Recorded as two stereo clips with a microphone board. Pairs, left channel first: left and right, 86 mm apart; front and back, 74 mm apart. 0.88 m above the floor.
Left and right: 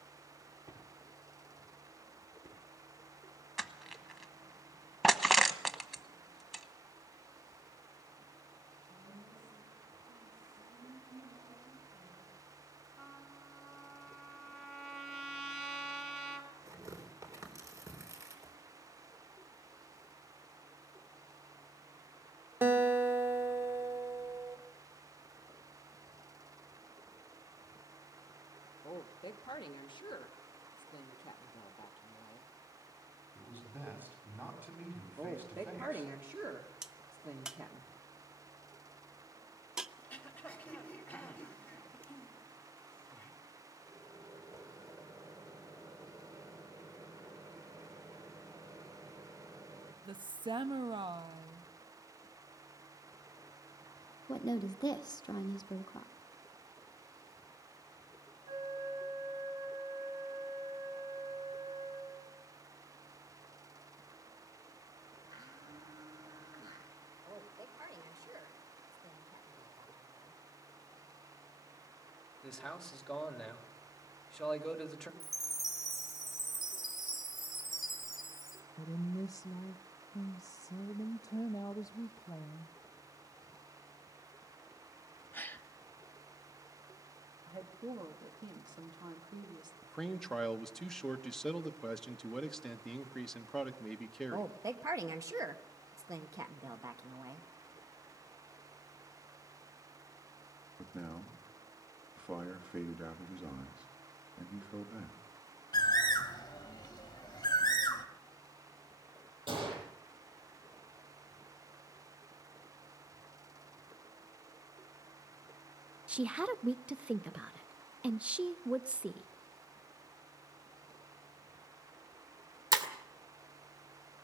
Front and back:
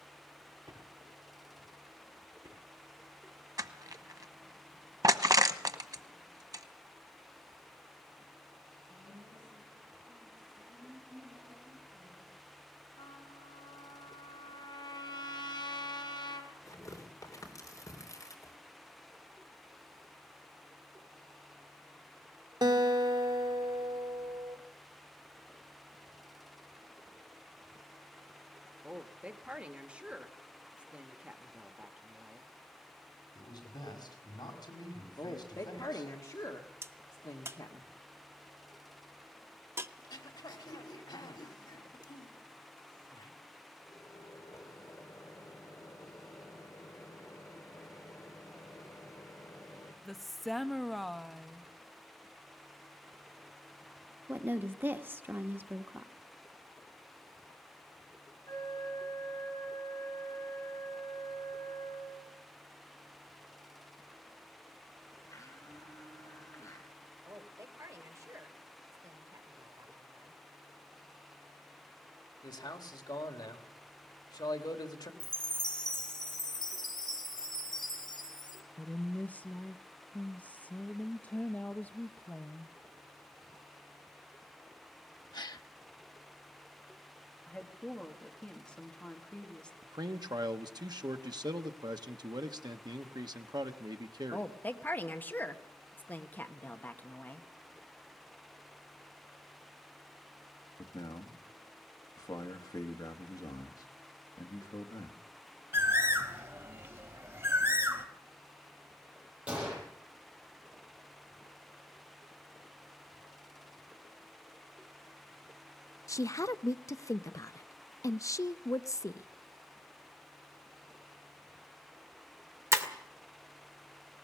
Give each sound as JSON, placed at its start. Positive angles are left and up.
{"t": 0.7, "sound": "a drawer", "azimuth_deg": -140, "distance_m": 7.0}
{"t": 3.6, "sound": "crushing", "azimuth_deg": 180, "distance_m": 1.1}
{"t": 8.9, "sound": "a woman speaking", "azimuth_deg": -80, "distance_m": 9.5}
{"t": 13.0, "sound": "a trumpet", "azimuth_deg": -5, "distance_m": 3.5}
{"t": 16.6, "sound": "tearing paper", "azimuth_deg": -40, "distance_m": 4.0}
{"t": 22.6, "sound": "a guitar", "azimuth_deg": -155, "distance_m": 1.5}
{"t": 28.8, "sound": "a woman speaking", "azimuth_deg": 110, "distance_m": 1.0}
{"t": 33.4, "sound": "a man speaking", "azimuth_deg": -20, "distance_m": 6.0}
{"t": 35.2, "sound": "a woman speaking", "azimuth_deg": -30, "distance_m": 1.8}
{"t": 36.8, "sound": "a crack", "azimuth_deg": -170, "distance_m": 0.7}
{"t": 40.0, "sound": "throat clearing", "azimuth_deg": 15, "distance_m": 1.8}
{"t": 43.8, "sound": "a microwave", "azimuth_deg": -40, "distance_m": 3.0}
{"t": 50.0, "sound": "a woman speaking", "azimuth_deg": -90, "distance_m": 0.7}
{"t": 54.3, "sound": "a woman speaking", "azimuth_deg": 125, "distance_m": 1.0}
{"t": 58.5, "sound": "a flute", "azimuth_deg": -45, "distance_m": 7.0}
{"t": 65.3, "sound": "a blender", "azimuth_deg": -50, "distance_m": 6.0}
{"t": 67.2, "sound": "a woman speaking", "azimuth_deg": -135, "distance_m": 3.0}
{"t": 72.4, "sound": "a man speaking", "azimuth_deg": 5, "distance_m": 2.0}
{"t": 75.2, "sound": "a chime", "azimuth_deg": -5, "distance_m": 3.0}
{"t": 78.8, "sound": "a woman speaking", "azimuth_deg": 65, "distance_m": 0.5}
{"t": 85.3, "sound": "a gasp", "azimuth_deg": 20, "distance_m": 0.8}
{"t": 87.5, "sound": "a woman speaking", "azimuth_deg": -75, "distance_m": 1.8}
{"t": 89.8, "sound": "a man speaking", "azimuth_deg": 175, "distance_m": 1.1}
{"t": 94.3, "sound": "a woman speaking", "azimuth_deg": -60, "distance_m": 1.3}
{"t": 100.8, "sound": "a man speaking", "azimuth_deg": -15, "distance_m": 1.7}
{"t": 105.7, "sound": "a bird", "azimuth_deg": 130, "distance_m": 1.4}
{"t": 109.5, "sound": "a gunshot", "azimuth_deg": -105, "distance_m": 9.0}
{"t": 116.1, "sound": "a woman speaking", "azimuth_deg": -20, "distance_m": 0.5}
{"t": 122.7, "sound": "breaking glass", "azimuth_deg": -125, "distance_m": 2.0}